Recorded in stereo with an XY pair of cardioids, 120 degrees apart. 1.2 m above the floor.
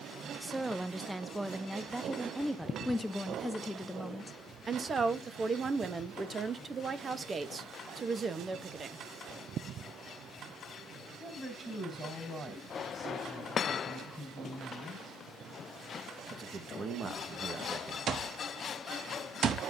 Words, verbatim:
Cyril understands boiling night better than anybody. Winterbourne hesitated a moment. And so, the forty-one women returned to the White House gates to resume their picketing. Number two is all right. That's a good twenty miles.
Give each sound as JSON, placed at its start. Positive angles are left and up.
{"t": 0.4, "sound": "a woman speaking", "azimuth_deg": 0, "distance_m": 0.7}
{"t": 2.9, "sound": "a woman speaking", "azimuth_deg": 15, "distance_m": 1.0}
{"t": 4.7, "sound": "a woman speaking", "azimuth_deg": -25, "distance_m": 1.1}
{"t": 11.2, "sound": "a woman speaking", "azimuth_deg": -20, "distance_m": 4.5}
{"t": 16.3, "sound": "a man speaking", "azimuth_deg": -30, "distance_m": 1.4}
{"t": 18.1, "sound": "an alarm clock", "azimuth_deg": -45, "distance_m": 1.1}